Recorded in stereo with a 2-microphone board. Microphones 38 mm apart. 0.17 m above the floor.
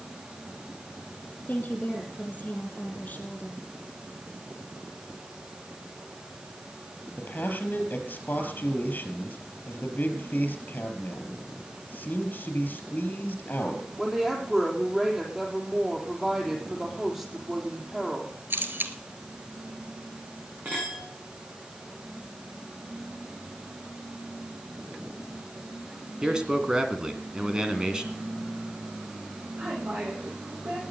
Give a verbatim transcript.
Thank you, Derek, for his hands on your shoulder. The passionate expostulations of the big-faced cabman seemed to be squeezed out when the Emperor who reigneth evermore provided for the host that was in peril. Here spoke rapidly and with animation. I admire you.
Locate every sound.
1.5 s a woman speaking: 45° left (ahead or behind), 5 m
7.2 s a man speaking: 50° left (ahead or behind), 3.5 m
14.0 s a woman speaking: 10° right (ahead or behind), 4.5 m
18.5 s a camera shutter: 70° right (ahead or behind), 1.6 m
20.6 s a clink: 45° right (ahead or behind), 9 m
26.2 s a man speaking: 20° right (ahead or behind), 2.0 m
29.6 s a woman speaking: 50° right (ahead or behind), 8 m